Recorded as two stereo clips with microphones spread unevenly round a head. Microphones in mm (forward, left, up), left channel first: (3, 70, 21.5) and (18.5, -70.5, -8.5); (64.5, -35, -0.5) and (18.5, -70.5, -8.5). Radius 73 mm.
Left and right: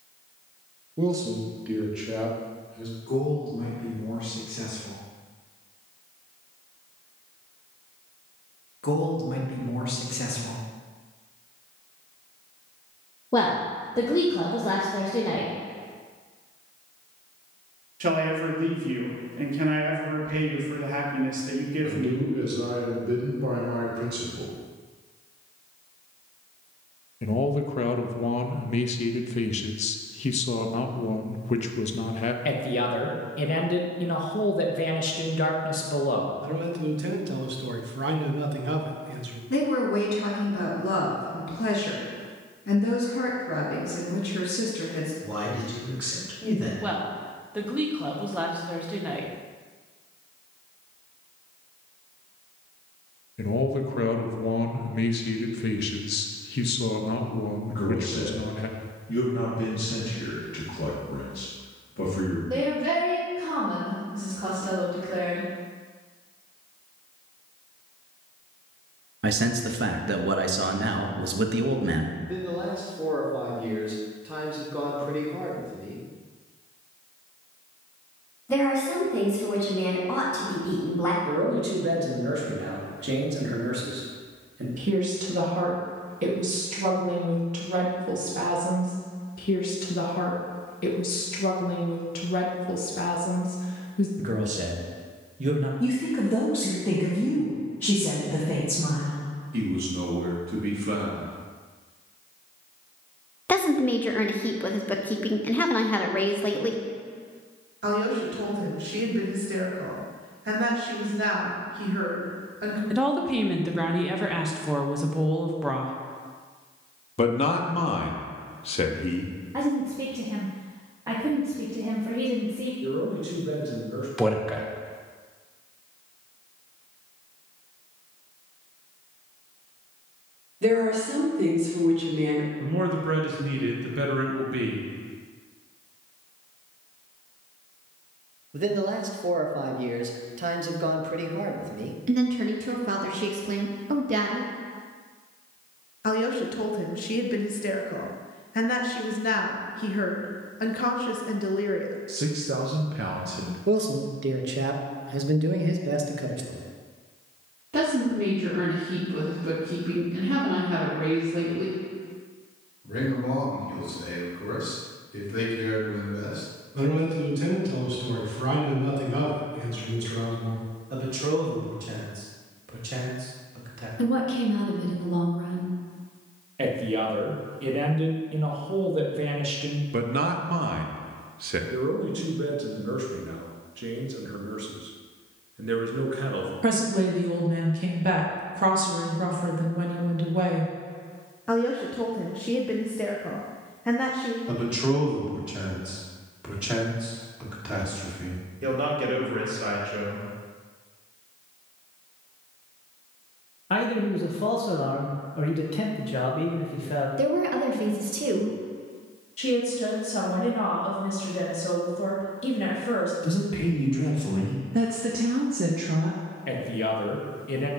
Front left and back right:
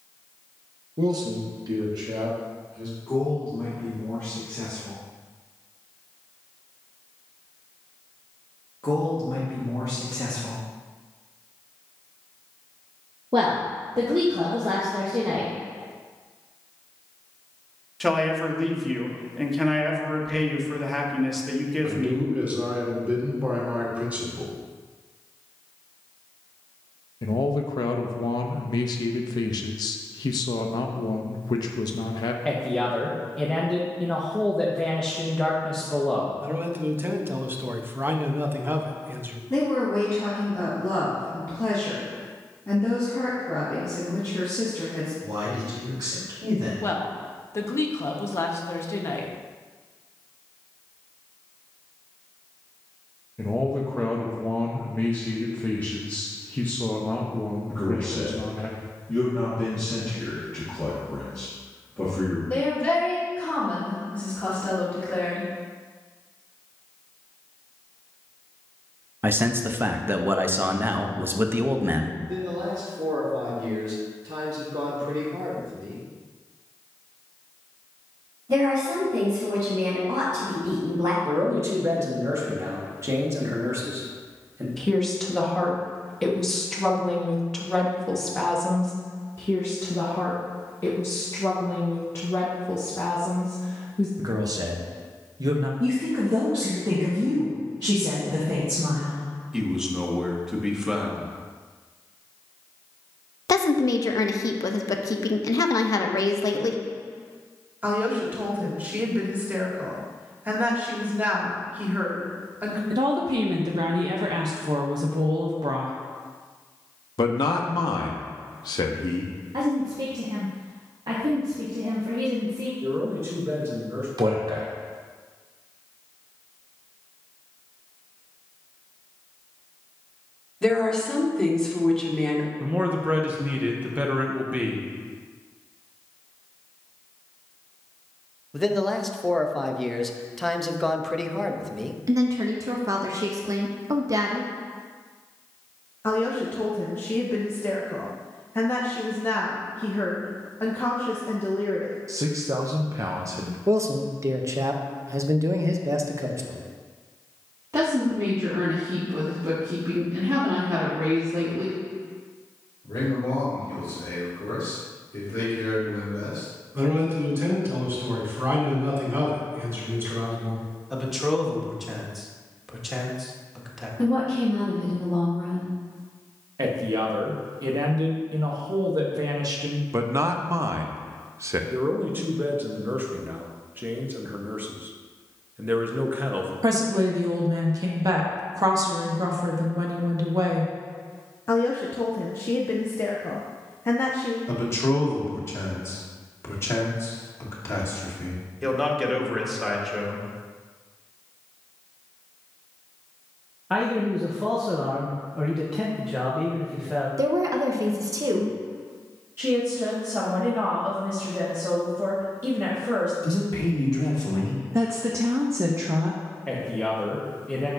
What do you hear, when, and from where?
1.0 s a man speaking: 150° right, 0.8 m; by 3.0 s straight behind, 1.8 m
3.1 s a man speaking: 100° left, 2 m
8.8 s a man speaking: 85° left, 1.4 m
13.3 s a woman speaking: 160° left, 0.8 m
18.0 s a man speaking: 55° right, 1.5 m
21.8 s a man speaking: 80° right, 1.9 m
27.2 s a man speaking: 50° left, 0.6 m
32.5 s a man speaking: 120° left, 1.0 m
36.4 s a man speaking: 90° right, 0.9 m
39.5 s a woman speaking: 100° left, 1.7 m
45.2 s a man speaking: 165° right, 3 m
46.8 s a woman speaking: straight ahead, 1.2 m
53.4 s a man speaking: 115° left, 0.8 m
57.7 s a man speaking: 105° left, 1.5 m
62.5 s a woman speaking: 20° right, 1.9 m
69.2 s a man speaking: 90° right, 0.7 m
72.2 s a man speaking: 165° right, 1.8 m
78.5 s a woman speaking: 175° left, 2.5 m
81.2 s a man speaking: 105° right, 1.6 m
84.8 s a woman speaking: 45° right, 1.2 m
89.4 s a woman speaking: 95° left, 1.0 m
94.2 s a man speaking: 130° right, 0.9 m
95.8 s a woman speaking: 175° left, 1.4 m
99.5 s a man speaking: 60° right, 1.5 m
103.5 s a woman speaking: 15° left, 0.7 m
107.8 s a woman speaking: 85° right, 2.5 m
112.9 s a woman speaking: 175° right, 0.6 m
117.2 s a man speaking: 45° left, 0.8 m
119.5 s a woman speaking: 160° right, 0.8 m
122.8 s a man speaking: 100° right, 2 m
124.2 s a man speaking: 175° right, 0.6 m
130.6 s a woman speaking: 45° right, 1.8 m
132.6 s a man speaking: 80° right, 0.8 m
138.5 s a man speaking: 50° right, 0.8 m
142.1 s a woman speaking: 120° right, 0.7 m
146.0 s a woman speaking: 95° left, 0.9 m
152.1 s a man speaking: 110° right, 0.6 m
153.7 s a man speaking: 105° right, 0.8 m
157.7 s a woman speaking: 115° right, 1.5 m
162.8 s a man speaking: 60° left, 3 m
166.8 s a man speaking: 100° right, 3 m
170.9 s a man speaking: 55° right, 1.8 m
174.0 s a woman speaking: 105° left, 1.4 m
176.6 s a man speaking: 140° right, 1.0 m
179.9 s a man speaking: 105° right, 0.7 m
181.7 s a man speaking: 85° right, 1.1 m
186.6 s a woman speaking: 125° right, 1.1 m
191.5 s a woman speaking: 25° left, 0.6 m
194.5 s a man speaking: straight ahead, 2 m
198.6 s a man speaking: 55° right, 1.9 m
203.7 s a man speaking: 130° left, 0.7 m
207.2 s a woman speaking: 120° right, 1.0 m
209.4 s a woman speaking: 140° left, 2 m
213.2 s a man speaking: 40° left, 1.7 m
214.7 s a woman speaking: 105° right, 0.7 m
216.5 s a man speaking: 120° left, 1.1 m